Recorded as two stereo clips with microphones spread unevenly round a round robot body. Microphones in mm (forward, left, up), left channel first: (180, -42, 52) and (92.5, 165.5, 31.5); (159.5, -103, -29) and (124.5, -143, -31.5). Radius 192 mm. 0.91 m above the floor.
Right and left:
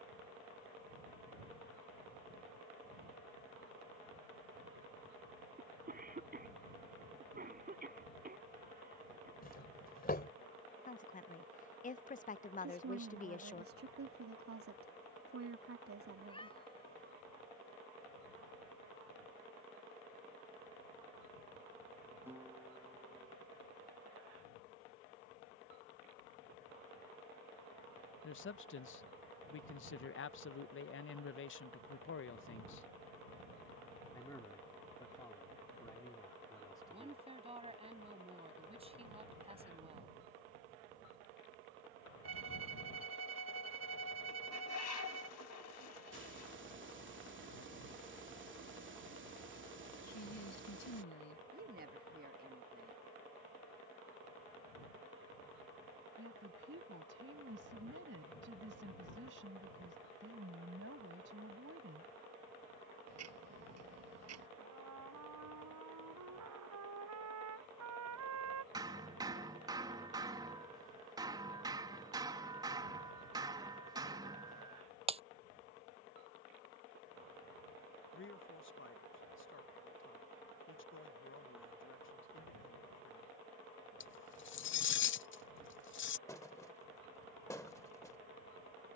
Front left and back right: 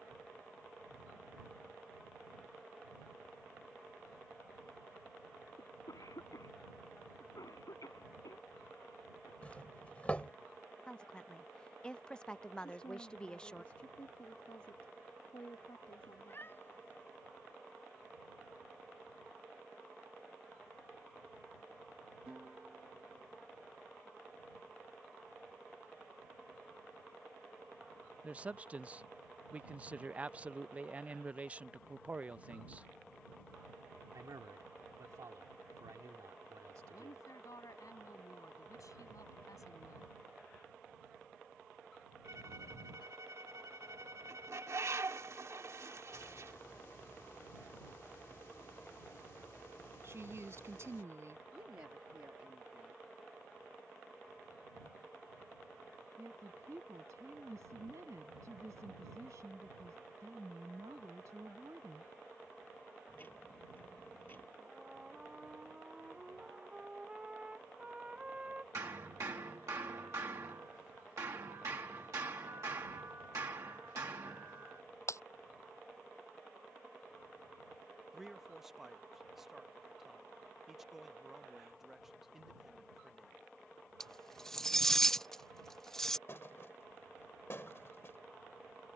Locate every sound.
5.6 s a cough: 60° left
9.4 s a doorbell: 15° right
10.9 s a woman speaking: 20° right
12.6 s a woman speaking: 100° left
16.2 s a cat meowing: straight ahead
22.3 s a guitar: 175° right
28.2 s a man speaking: 75° right
34.1 s a man speaking: 150° right
36.9 s a woman speaking: 50° left
42.2 s a violin: 165° left
44.3 s a bird: 100° right
46.1 s a hiss: 80° left
50.0 s a woman speaking: 95° right
51.5 s a woman speaking: 170° left
56.2 s a woman speaking: 170° left
63.1 s ticking: 130° left
64.6 s a trumpet: 145° left
68.7 s hammering: 175° right
75.1 s breaking glass: 50° left
78.1 s a man speaking: 50° right
84.0 s cutlery clinking: 35° right
86.3 s a thud: 10° left